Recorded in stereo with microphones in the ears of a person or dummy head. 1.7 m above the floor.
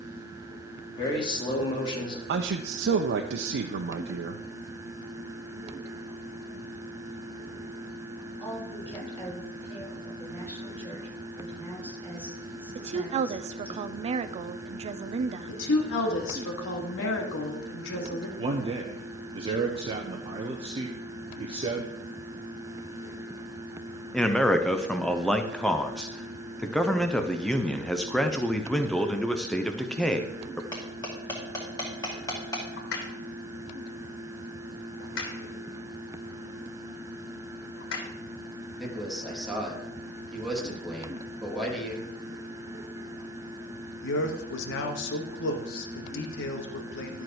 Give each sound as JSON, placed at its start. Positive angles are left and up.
{"t": 1.0, "sound": "a man speaking", "side_deg": 30, "distance_m": 3.5}
{"t": 2.3, "sound": "a man speaking", "side_deg": -60, "distance_m": 0.9}
{"t": 8.4, "sound": "a woman speaking", "side_deg": 15, "distance_m": 7.0}
{"t": 12.8, "sound": "a woman speaking", "side_deg": -35, "distance_m": 0.6}
{"t": 15.5, "sound": "a woman speaking", "side_deg": 75, "distance_m": 2.5}
{"t": 18.4, "sound": "a man speaking", "side_deg": -25, "distance_m": 0.8}
{"t": 24.1, "sound": "a man speaking", "side_deg": 5, "distance_m": 0.9}
{"t": 30.7, "sound": "cutlery clinking", "side_deg": 20, "distance_m": 2.5}
{"t": 32.8, "sound": "a crack", "side_deg": 65, "distance_m": 3.0}
{"t": 38.8, "sound": "a man speaking", "side_deg": 5, "distance_m": 3.5}
{"t": 44.0, "sound": "a man speaking", "side_deg": 70, "distance_m": 1.8}